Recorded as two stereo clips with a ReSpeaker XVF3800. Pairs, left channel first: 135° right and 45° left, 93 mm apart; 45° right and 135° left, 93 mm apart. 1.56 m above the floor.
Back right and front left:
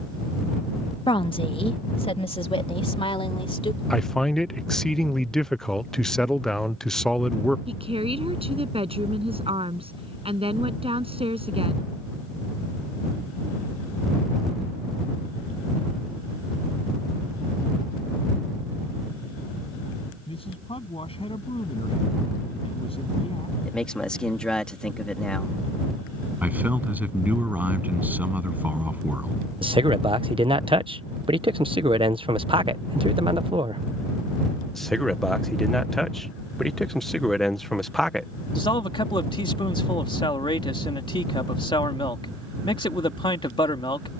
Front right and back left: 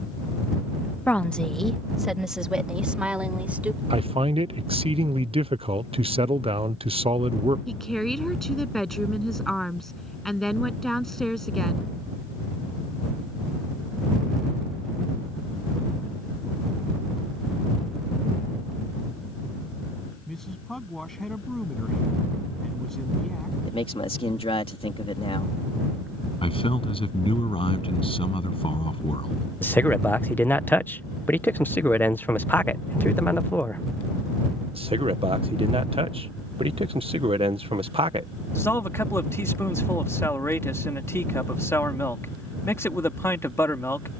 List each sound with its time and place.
1.1 s a woman speaking: 115° right; by 3.8 s 150° right
3.9 s a man speaking: 140° left
7.7 s a woman speaking: 40° left
20.3 s a man speaking: 130° right
23.6 s a man speaking: 55° right
26.4 s a man speaking: 25° right
29.6 s a man speaking: 25° left
34.7 s a man speaking: 140° left
38.5 s a man speaking: 105° right